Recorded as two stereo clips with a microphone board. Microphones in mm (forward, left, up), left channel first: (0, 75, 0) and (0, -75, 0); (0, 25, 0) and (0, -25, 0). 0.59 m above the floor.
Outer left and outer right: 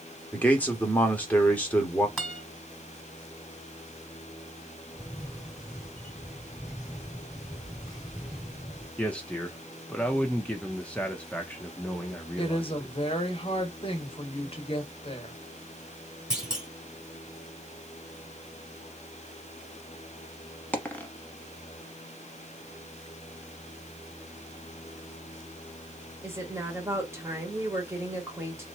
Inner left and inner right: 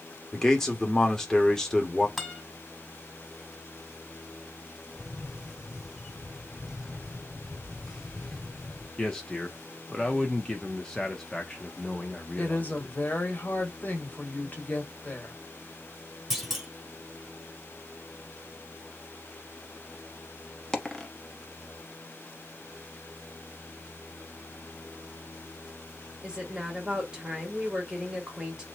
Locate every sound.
0.3 s a man speaking: 10° left (ahead or behind), 1.2 m
2.2 s a guitar: centre (ahead or behind), 1.9 m
4.9 s a camera shutter: 5° right (ahead or behind), 1.5 m
9.0 s a man speaking: 10° left (ahead or behind), 0.8 m
12.4 s a woman speaking: 35° left (ahead or behind), 1.3 m
16.3 s a clunk: 5° right (ahead or behind), 1.4 m
20.7 s a dropped coin: 10° left (ahead or behind), 0.9 m
26.2 s a woman speaking: 15° right (ahead or behind), 1.6 m